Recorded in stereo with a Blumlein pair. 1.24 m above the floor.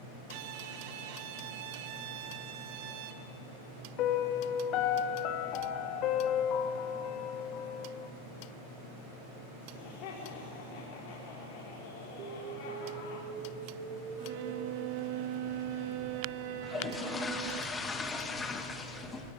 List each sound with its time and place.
0.3 s a violin: 45° right, 1.7 m
4.0 s a piano: 35° left, 2 m
9.6 s laughter: 45° left, 4 m
12.2 s an alarm: 40° right, 1.7 m
14.2 s a violin: 50° right, 1.2 m
16.6 s a toilet flushing: 15° left, 1.7 m